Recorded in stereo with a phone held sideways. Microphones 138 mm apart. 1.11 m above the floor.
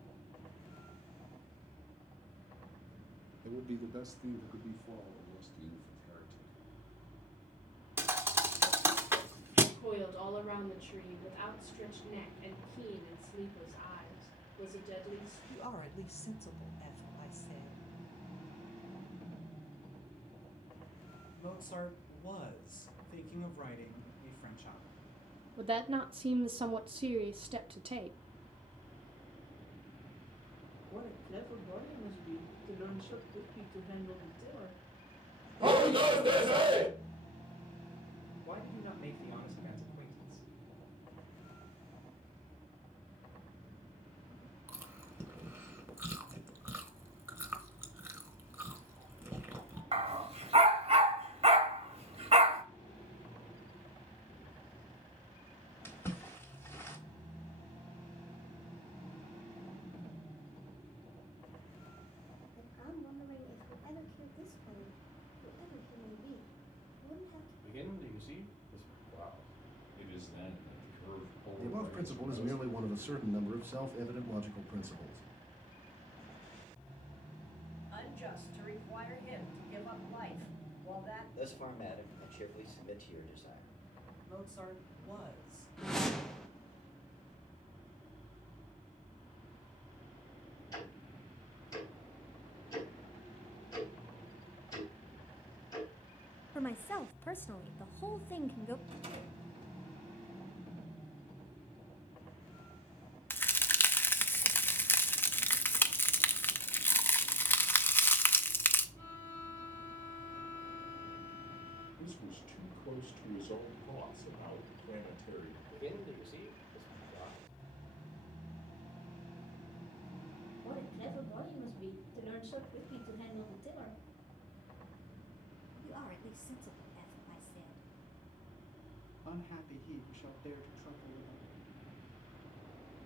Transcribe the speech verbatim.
It would be the best thing that could befall a rusty infant heretic. Coiled all around the tree, with outstretched neck and keen and sleepless eyes, was a deadly... You are at least sensible, Ethel, I said. Mozart was thinking of writing a French opera. Would that not seem a somewhat serious step to take? What a clever boy he must be to learn so quickly to handle the tiller. Why did you not make the honest man's acquaintance? This fellow, whoever he may be, wouldn't have to begin. Do you see? This wow. It is then that the curve the above principle is merely one of a certain number of self-evident logical principles. Unjust to require him to give up life, while that... Thus far, madam, I cheerfully submit to your desire. Mozart was... For myself, personally, the whole thing can go... This was too close to his own thoughts about planetary... Again, do you see? What a clever boy he must be to learn so quickly to handle the tiller. You are at least sensible, Ethel, I said. Unhappy he who shall dare to trifle with them.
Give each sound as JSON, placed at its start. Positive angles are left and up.
{"t": 3.4, "sound": "a man speaking", "side_deg": -80, "distance_m": 0.7}
{"t": 8.0, "sound": "a thud", "side_deg": -15, "distance_m": 0.7}
{"t": 9.8, "sound": "a woman speaking", "side_deg": 60, "distance_m": 2.0}
{"t": 15.5, "sound": "a woman speaking", "side_deg": 50, "distance_m": 1.0}
{"t": 21.4, "sound": "a man speaking", "side_deg": 75, "distance_m": 1.6}
{"t": 25.6, "sound": "a woman speaking", "side_deg": -40, "distance_m": 0.5}
{"t": 30.9, "sound": "a woman speaking", "side_deg": -5, "distance_m": 3.5}
{"t": 35.6, "sound": "a shout", "side_deg": -40, "distance_m": 1.3}
{"t": 38.5, "sound": "a man speaking", "side_deg": 80, "distance_m": 2.5}
{"t": 44.7, "sound": "chewing", "side_deg": -15, "distance_m": 1.4}
{"t": 49.9, "sound": "a dog barking", "side_deg": -45, "distance_m": 0.8}
{"t": 55.9, "sound": "a splash", "side_deg": 15, "distance_m": 1.4}
{"t": 62.6, "sound": "a woman speaking", "side_deg": 30, "distance_m": 1.8}
{"t": 67.6, "sound": "a man speaking", "side_deg": 15, "distance_m": 3.5}
{"t": 70.0, "sound": "a man speaking", "side_deg": 25, "distance_m": 2.0}
{"t": 71.6, "sound": "a man speaking", "side_deg": -15, "distance_m": 1.4}
{"t": 77.9, "sound": "a woman speaking", "side_deg": 15, "distance_m": 5.0}
{"t": 81.3, "sound": "a man speaking", "side_deg": 90, "distance_m": 3.0}
{"t": 84.2, "sound": "a man speaking", "side_deg": 10, "distance_m": 4.5}
{"t": 85.8, "sound": "a whoosh", "side_deg": 0, "distance_m": 0.9}
{"t": 90.7, "sound": "ticking", "side_deg": 25, "distance_m": 3.5}
{"t": 96.5, "sound": "a woman speaking", "side_deg": 15, "distance_m": 0.5}
{"t": 98.9, "sound": "a rattle", "side_deg": -40, "distance_m": 1.4}
{"t": 103.3, "sound": "a crack", "side_deg": 15, "distance_m": 0.5}
{"t": 109.0, "sound": "a violin", "side_deg": 15, "distance_m": 4.5}
{"t": 112.0, "sound": "a man speaking", "side_deg": 75, "distance_m": 2.0}
{"t": 115.7, "sound": "a man speaking", "side_deg": 35, "distance_m": 3.0}
{"t": 120.6, "sound": "a woman speaking", "side_deg": 50, "distance_m": 2.5}
{"t": 125.8, "sound": "a woman speaking", "side_deg": 70, "distance_m": 1.7}
{"t": 129.2, "sound": "a man speaking", "side_deg": 60, "distance_m": 1.7}